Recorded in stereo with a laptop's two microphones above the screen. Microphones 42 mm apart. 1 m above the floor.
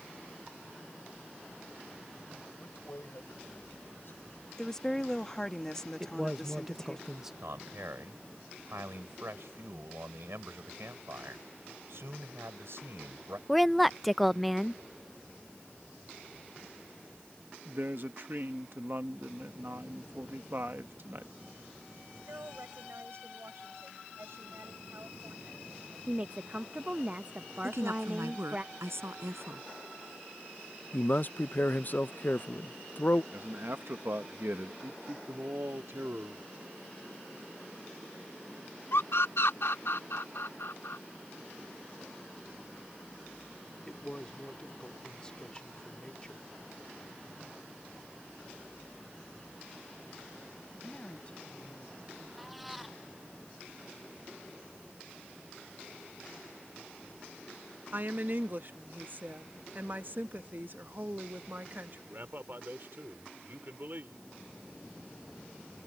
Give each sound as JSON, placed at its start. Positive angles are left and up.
{"t": 2.6, "sound": "a man speaking", "side_deg": 60}
{"t": 4.6, "sound": "a woman speaking", "side_deg": 15}
{"t": 6.0, "sound": "a man speaking", "side_deg": -10}
{"t": 7.4, "sound": "a man speaking", "side_deg": -70}
{"t": 13.5, "sound": "a woman speaking", "side_deg": 0}
{"t": 17.6, "sound": "a woman speaking", "side_deg": -55}
{"t": 22.3, "sound": "a woman speaking", "side_deg": -75}
{"t": 26.1, "sound": "a woman speaking", "side_deg": -35}
{"t": 27.6, "sound": "a woman speaking", "side_deg": -80}
{"t": 30.9, "sound": "a man speaking", "side_deg": 45}
{"t": 33.3, "sound": "a man speaking", "side_deg": -65}
{"t": 34.8, "sound": "a man speaking", "side_deg": -80}
{"t": 38.9, "sound": "a scream", "side_deg": 75}
{"t": 43.9, "sound": "a man speaking", "side_deg": 20}
{"t": 50.7, "sound": "a woman speaking", "side_deg": 25}
{"t": 52.4, "sound": "a cat meowing", "side_deg": 0}
{"t": 57.9, "sound": "a woman speaking", "side_deg": -50}
{"t": 62.1, "sound": "a man speaking", "side_deg": -55}